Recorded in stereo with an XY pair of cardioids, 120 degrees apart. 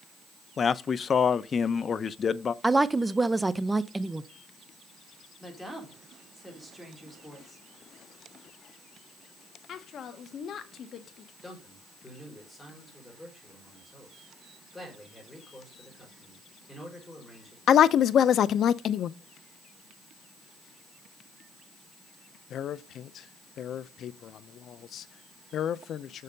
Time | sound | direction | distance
0.6 | a man speaking | 35° left | 0.6 m
2.6 | a woman speaking | 15° right | 0.5 m
5.4 | a woman speaking | 5° right | 3.5 m
9.7 | a woman speaking | 50° left | 1.1 m
11.4 | a man speaking | 10° left | 5.5 m
17.7 | a woman speaking | 55° left | 0.6 m
22.5 | a man speaking | 55° left | 0.6 m